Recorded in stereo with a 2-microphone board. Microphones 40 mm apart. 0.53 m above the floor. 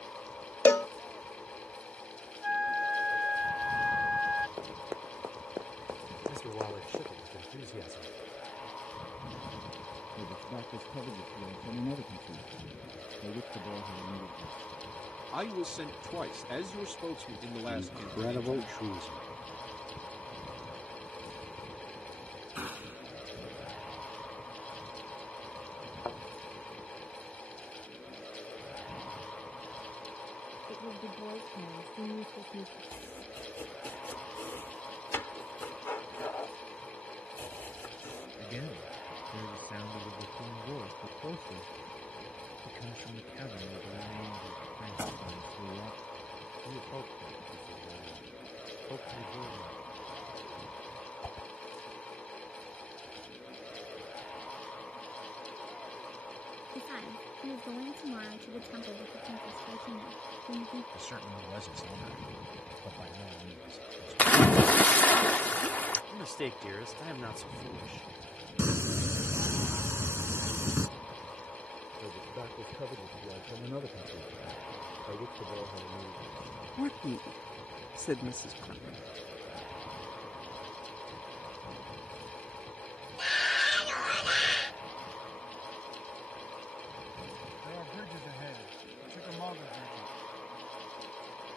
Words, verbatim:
Mister Wallace shook it with enthusiasm. The dispatches covered the field from another concern. They whipped the ball home immediately. I was sent twice as your spokesman in the last incredible treason. It was the boy's hands, the useless music. Again, there is the sound of a buffoon voice, but closer. It comes from the cavern where the remains of Frankenstein flew up. We hope that this is all. Hope they will not. Besides, he is going tomorrow to the temple with the Princess Fortuna. Don't you think? It certainly was his honor, but by no means. A mistake, dearest. I am not so foolish. The back was covered with blood from another country, by which the ball had moved. Morton, said Missus Clement. There are bridges ahead. Chickamauga bridges.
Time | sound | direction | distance
0.7 | a cowbell | 60° left (ahead or behind) | ?
2.4 | a flute | 20° right (ahead or behind) | ?
4.6 | running footsteps | 75° right (ahead or behind) | ?
6.3 | a man speaking | 45° left (ahead or behind) | ?
10.2 | a man speaking | 35° left (ahead or behind) | ?
15.3 | a man speaking | 20° right (ahead or behind) | ?
17.7 | a man speaking | 15° right (ahead or behind) | ?
22.6 | a gunshot | 45° right (ahead or behind) | ?
26.1 | a thud | 55° left (ahead or behind) | ?
30.7 | a woman speaking | 80° left | ?
32.9 | chopping | 60° left (ahead or behind) | ?
38.4 | a man speaking | 35° left (ahead or behind) | ?
44.9 | a gunshot | 70° right (ahead or behind) | ?
46.6 | a man speaking | 70° left (ahead or behind) | ?
51.2 | a whoosh | 75° left (ahead or behind) | ?
56.8 | a woman speaking | 20° right (ahead or behind) | ?
60.9 | a man speaking | 10° right (ahead or behind) | ?
64.2 | a splash | 40° left (ahead or behind) | ?
66.1 | a man speaking | 10° left (ahead or behind) | ?
68.6 | singing | 85° right | ?
72.0 | a man speaking | 50° right (ahead or behind) | ?
76.8 | a woman speaking | 40° left (ahead or behind) | ?
83.2 | a shout | 5° left (ahead or behind) | ?
87.6 | a man speaking | 70° left (ahead or behind) | ?